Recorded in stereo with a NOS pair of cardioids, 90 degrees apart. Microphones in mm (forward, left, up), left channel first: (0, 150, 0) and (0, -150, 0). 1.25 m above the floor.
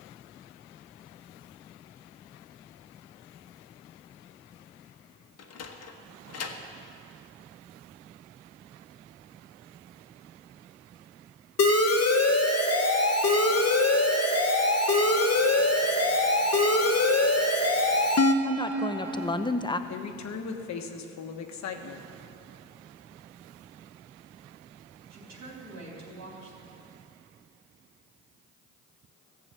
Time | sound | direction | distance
5.4 | a sliding door | 55° left | 1.2 m
11.6 | an alarm | 55° left | 1.2 m
18.4 | a woman speaking | 15° left | 0.6 m
19.9 | a woman speaking | 65° left | 1.3 m
25.1 | a woman speaking | 65° right | 3.5 m